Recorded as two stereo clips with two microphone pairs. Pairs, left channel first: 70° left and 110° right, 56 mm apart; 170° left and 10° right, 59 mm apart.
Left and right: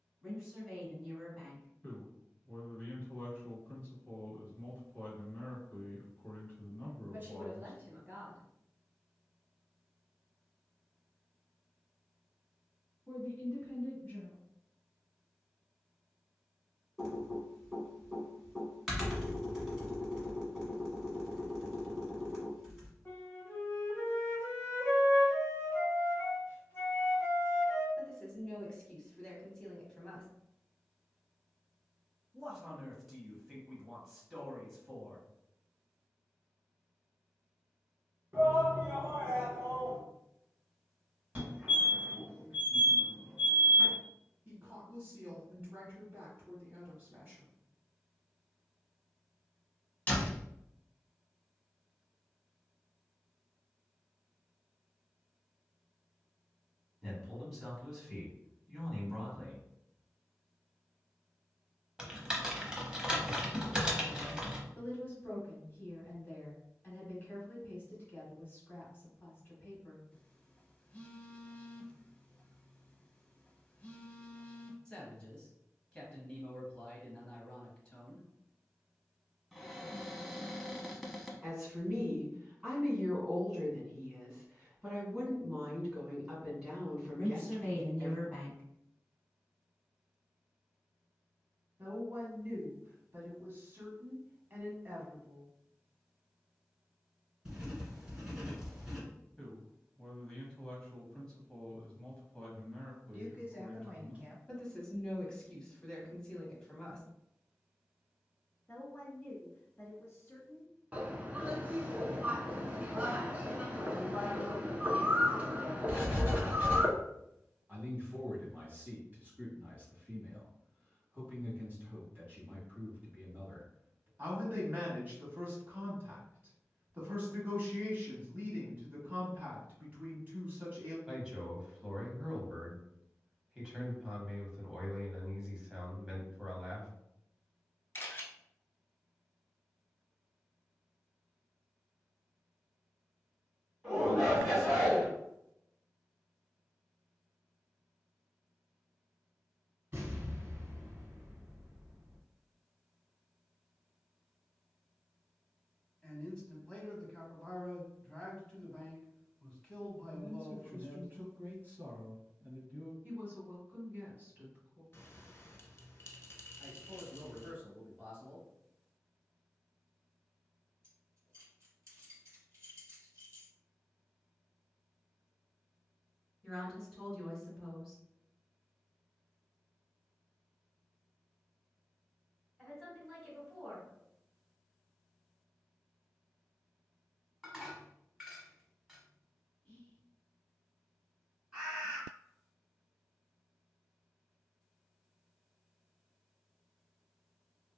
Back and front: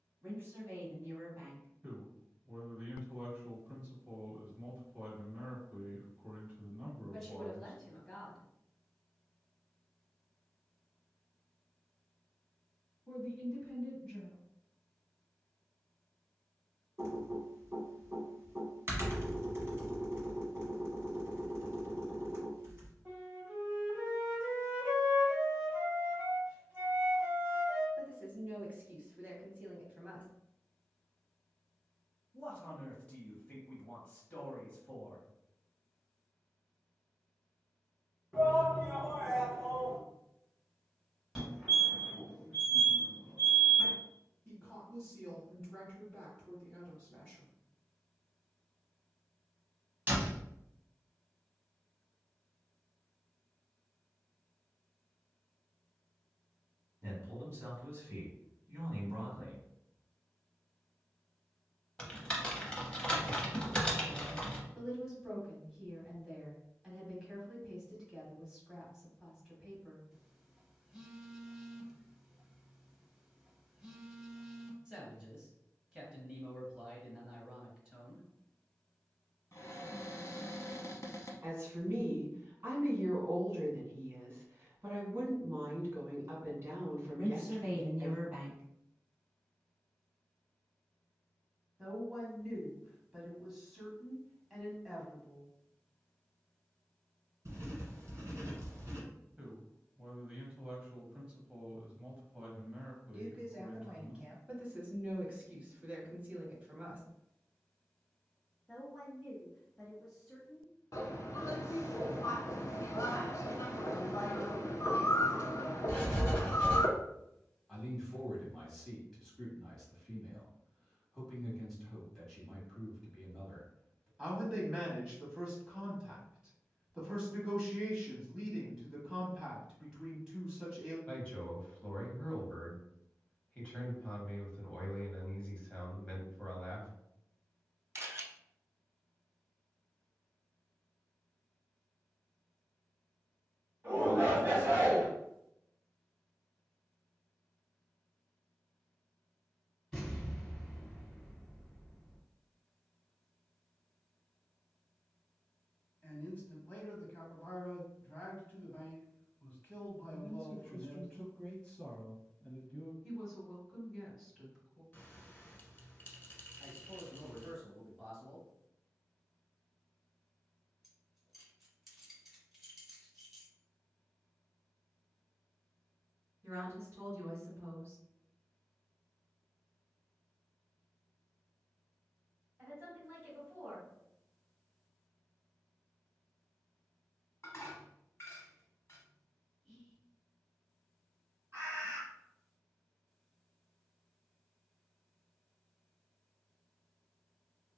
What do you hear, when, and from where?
0.2 s a woman speaking: 20° right, 1.5 m
1.8 s a man speaking: 35° left, 1.3 m
7.1 s a woman speaking: 100° right, 1.2 m
13.1 s a woman speaking: 95° left, 1.7 m
17.0 s typing on a keyboard: 30° right, 1.2 m
23.1 s a flute: 35° left, 1.2 m
28.0 s a woman speaking: 5° left, 1.1 m
32.3 s a man speaking: 170° left, 0.9 m
38.3 s a shout: 100° right, 2.0 m
41.4 s a fire alarm: 85° right, 2.0 m
44.5 s a woman speaking: 120° right, 1.0 m
50.1 s a door slam: 25° left, 1.0 m
57.0 s a man speaking: 30° right, 1.6 m
62.0 s typing on a keyboard: 145° right, 0.7 m
64.8 s a woman speaking: 65° left, 1.4 m
70.1 s a phone buzzing: 45° left, 0.6 m
74.8 s a man speaking: 35° left, 0.9 m
79.5 s a cupboard door: 160° left, 0.6 m
81.4 s a woman speaking: 25° right, 1.9 m
87.2 s a woman speaking: 25° left, 1.5 m
91.8 s a woman speaking: 85° right, 1.2 m
97.5 s writing: 35° right, 1.5 m
99.4 s a man speaking: 20° left, 1.0 m
103.1 s a man speaking: 65° right, 1.2 m
104.5 s a woman speaking: 5° left, 1.0 m
108.7 s a woman speaking: 70° left, 1.0 m
110.9 s a bird: 170° right, 0.6 m
115.9 s writing: 145° right, 1.2 m
117.7 s a man speaking: 105° right, 1.6 m
124.2 s a man speaking: 75° right, 1.3 m
131.1 s a man speaking: 160° right, 1.0 m
137.9 s a camera shutter: 25° left, 0.6 m
143.8 s a shout: 30° right, 1.7 m
149.9 s an explosion: 110° right, 1.1 m
156.0 s a man speaking: 135° left, 1.2 m
160.1 s a man speaking: 125° right, 1.3 m
163.0 s a woman speaking: 95° right, 1.5 m
164.9 s a bell: 115° left, 0.8 m
166.6 s a man speaking: 85° right, 1.6 m
170.8 s keys jangling: 90° right, 1.7 m
176.4 s a woman speaking: 30° right, 1.7 m
182.6 s a woman speaking: 35° right, 1.9 m
187.4 s dishes clattering: 170° left, 1.0 m
189.7 s whispering: 80° left, 1.0 m
191.5 s a bird: 35° right, 1.9 m